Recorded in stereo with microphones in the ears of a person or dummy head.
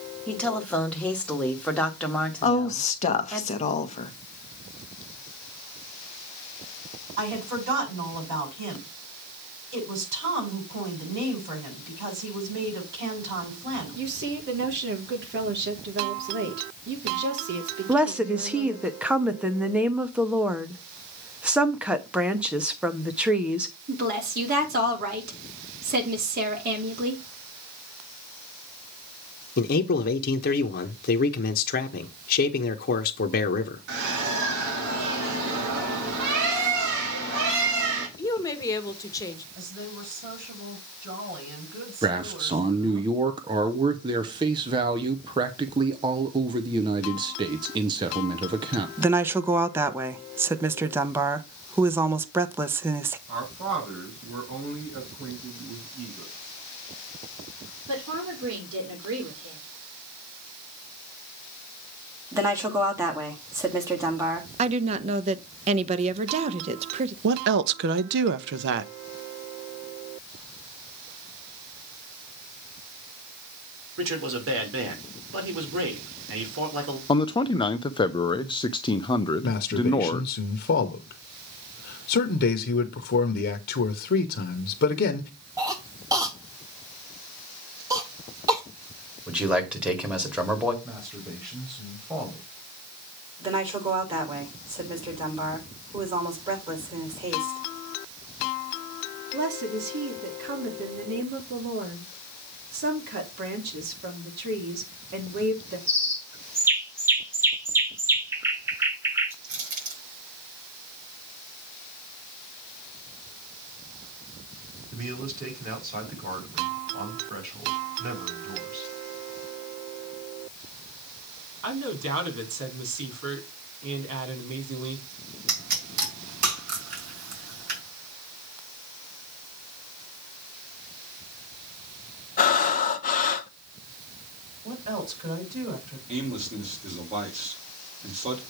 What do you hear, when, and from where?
0.3 s a woman speaking: 5° left (ahead or behind), 1.5 m
2.4 s a woman speaking: 30° left (ahead or behind), 1.0 m
7.2 s a woman speaking: 60° right (ahead or behind), 6 m
13.9 s a woman speaking: 55° right (ahead or behind), 1.5 m
17.9 s a woman speaking: 10° right (ahead or behind), 1.0 m
23.9 s a woman speaking: 45° right (ahead or behind), 3 m
29.6 s a man speaking: 55° left (ahead or behind), 0.8 m
33.9 s a bird: 65° right (ahead or behind), 2 m
38.2 s a woman speaking: 20° left (ahead or behind), 1.1 m
39.5 s a woman speaking: 60° right (ahead or behind), 6.5 m
42.0 s a man speaking: 20° right (ahead or behind), 0.7 m
49.0 s a woman speaking: 10° right (ahead or behind), 0.7 m
53.3 s a man speaking: 65° right (ahead or behind), 5 m
57.9 s a woman speaking: 70° right (ahead or behind), 1.9 m
62.3 s a woman speaking: 20° right (ahead or behind), 1.8 m
64.6 s a woman speaking: 30° right (ahead or behind), 0.7 m
67.2 s a woman speaking: 55° right (ahead or behind), 0.7 m
74.0 s a man speaking: 65° right (ahead or behind), 2 m
77.1 s a man speaking: 20° left (ahead or behind), 0.6 m
79.4 s a man speaking: 60° left (ahead or behind), 0.9 m
85.6 s a cough: 20° right (ahead or behind), 1.8 m
89.3 s a man speaking: 10° right (ahead or behind), 2 m
90.8 s a man speaking: 20° right (ahead or behind), 2.5 m
93.4 s a woman speaking: 35° right (ahead or behind), 3 m
99.3 s a woman speaking: 50° right (ahead or behind), 3 m
105.9 s a bird: 15° right (ahead or behind), 1.0 m
109.4 s crushing: 45° right (ahead or behind), 5.5 m
114.9 s a man speaking: 45° right (ahead or behind), 5 m
121.6 s a man speaking: 75° right (ahead or behind), 3 m
125.5 s a pop: 45° right (ahead or behind), 3 m
132.4 s breathing: 35° left (ahead or behind), 0.7 m
134.6 s a woman speaking: 45° right (ahead or behind), 5.5 m
136.1 s a man speaking: 35° right (ahead or behind), 2.5 m